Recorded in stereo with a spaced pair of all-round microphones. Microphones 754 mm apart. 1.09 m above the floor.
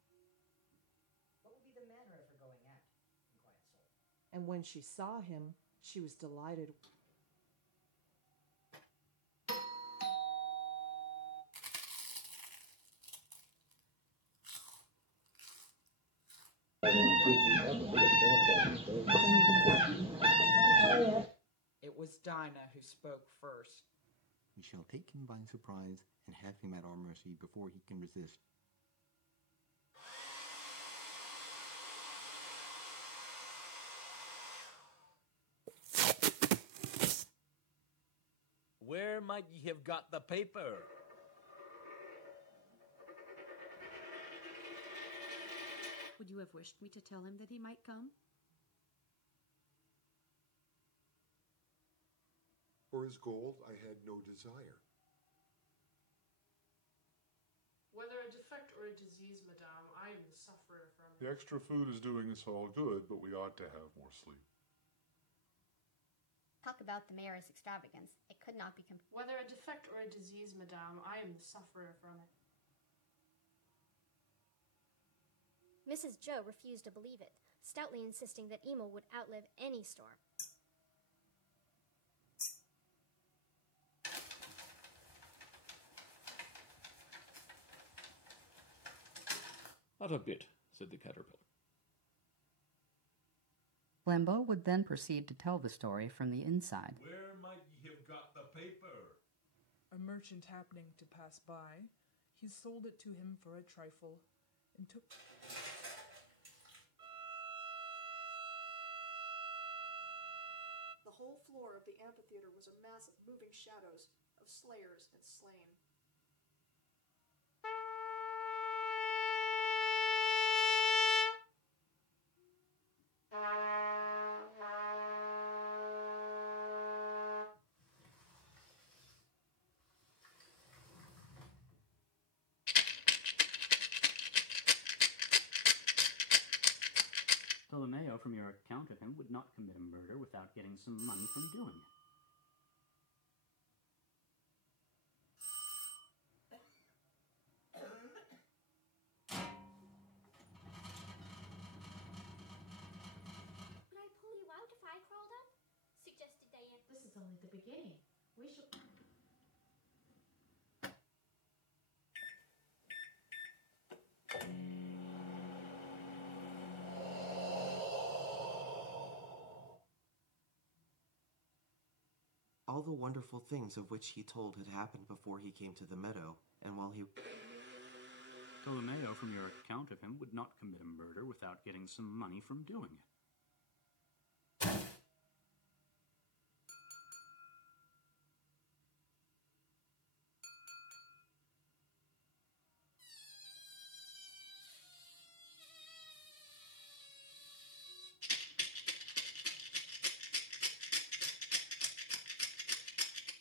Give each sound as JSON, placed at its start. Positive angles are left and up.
{"t": 1.4, "sound": "a man speaking", "side_deg": 50, "distance_m": 6.5}
{"t": 4.3, "sound": "a woman speaking", "side_deg": -65, "distance_m": 0.8}
{"t": 6.8, "sound": "a drawer", "side_deg": -45, "distance_m": 6.0}
{"t": 9.5, "sound": "a doorbell", "side_deg": 20, "distance_m": 1.6}
{"t": 11.5, "sound": "chewing", "side_deg": -25, "distance_m": 1.7}
{"t": 16.8, "sound": "a scream", "side_deg": -5, "distance_m": 1.3}
{"t": 21.8, "sound": "a woman speaking", "side_deg": 55, "distance_m": 1.4}
{"t": 24.6, "sound": "a man speaking", "side_deg": -30, "distance_m": 0.7}
{"t": 29.9, "sound": "a hair dryer", "side_deg": 50, "distance_m": 8.5}
{"t": 35.7, "sound": "tape being pulled", "side_deg": -70, "distance_m": 0.6}
{"t": 38.8, "sound": "a man speaking", "side_deg": 55, "distance_m": 0.6}
{"t": 40.7, "sound": "a dropped coin", "side_deg": -30, "distance_m": 7.5}
{"t": 46.2, "sound": "a woman speaking", "side_deg": 20, "distance_m": 0.8}
{"t": 52.9, "sound": "a man speaking", "side_deg": -70, "distance_m": 1.5}
{"t": 57.9, "sound": "a woman speaking", "side_deg": 70, "distance_m": 6.5}
{"t": 61.2, "sound": "a man speaking", "side_deg": -50, "distance_m": 1.2}
{"t": 66.6, "sound": "a woman speaking", "side_deg": 40, "distance_m": 1.0}
{"t": 69.1, "sound": "a woman speaking", "side_deg": -25, "distance_m": 2.5}
{"t": 75.9, "sound": "a woman speaking", "side_deg": -55, "distance_m": 0.8}
{"t": 80.4, "sound": "hammering", "side_deg": 55, "distance_m": 1.4}
{"t": 84.0, "sound": "a crack", "side_deg": 30, "distance_m": 2.5}
{"t": 90.0, "sound": "a man speaking", "side_deg": 10, "distance_m": 0.9}
{"t": 94.1, "sound": "a man speaking", "side_deg": -35, "distance_m": 0.6}
{"t": 96.9, "sound": "a man speaking", "side_deg": 15, "distance_m": 8.5}
{"t": 99.9, "sound": "a woman speaking", "side_deg": 45, "distance_m": 1.0}
{"t": 105.1, "sound": "cutlery clinking", "side_deg": -70, "distance_m": 5.5}
{"t": 107.0, "sound": "a violin", "side_deg": -50, "distance_m": 0.9}
{"t": 111.0, "sound": "a woman speaking", "side_deg": -75, "distance_m": 2.5}
{"t": 117.6, "sound": "a trumpet", "side_deg": 80, "distance_m": 1.7}
{"t": 123.3, "sound": "a trumpet", "side_deg": 65, "distance_m": 6.0}
{"t": 127.5, "sound": "a sliding door", "side_deg": 60, "distance_m": 9.5}
{"t": 132.7, "sound": "a rattle", "side_deg": 60, "distance_m": 0.9}
{"t": 137.7, "sound": "a man speaking", "side_deg": 25, "distance_m": 0.8}
{"t": 141.0, "sound": "a bell", "side_deg": 30, "distance_m": 9.5}
{"t": 146.5, "sound": "a cough", "side_deg": 15, "distance_m": 1.8}
{"t": 149.3, "sound": "a rattle", "side_deg": 0, "distance_m": 3.0}
{"t": 153.9, "sound": "a woman speaking", "side_deg": 60, "distance_m": 2.5}
{"t": 156.9, "sound": "a woman speaking", "side_deg": 15, "distance_m": 7.0}
{"t": 158.7, "sound": "a drawer", "side_deg": 15, "distance_m": 0.9}
{"t": 162.2, "sound": "a microwave", "side_deg": 40, "distance_m": 1.0}
{"t": 166.8, "sound": "breathing", "side_deg": -85, "distance_m": 5.0}
{"t": 172.7, "sound": "a man speaking", "side_deg": -25, "distance_m": 0.8}
{"t": 177.2, "sound": "a blender", "side_deg": -15, "distance_m": 1.6}
{"t": 178.6, "sound": "a man speaking", "side_deg": 25, "distance_m": 0.7}
{"t": 184.6, "sound": "a door slam", "side_deg": 30, "distance_m": 2.5}
{"t": 186.7, "sound": "a clink", "side_deg": -35, "distance_m": 2.5}
{"t": 193.0, "sound": "a squeak", "side_deg": 45, "distance_m": 2.5}
{"t": 198.2, "sound": "a rattle", "side_deg": 15, "distance_m": 2.0}